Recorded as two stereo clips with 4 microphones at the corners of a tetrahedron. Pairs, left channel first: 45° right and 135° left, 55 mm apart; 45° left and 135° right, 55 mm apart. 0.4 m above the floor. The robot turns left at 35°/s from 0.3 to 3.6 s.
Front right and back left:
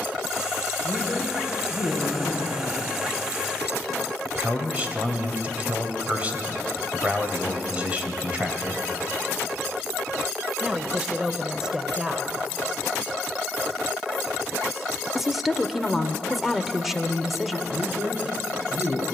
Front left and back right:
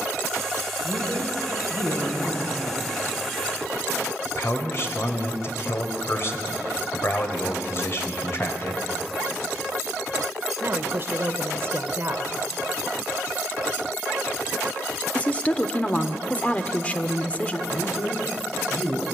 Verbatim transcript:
However strong enough to kill a person, the brow of the old physician contracted. Now he pushed it open and stepped out. As he stood looking along, his attitude showed indecision.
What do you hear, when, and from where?
0.8 s a man speaking: 110° right, 7 m; by 3.0 s straight behind, 7 m
4.2 s a man speaking: 75° left, 2.5 m
10.6 s a man speaking: 155° right, 1.2 m
15.2 s a woman speaking: 50° left, 1.0 m
17.7 s a man speaking: 80° left, 4.5 m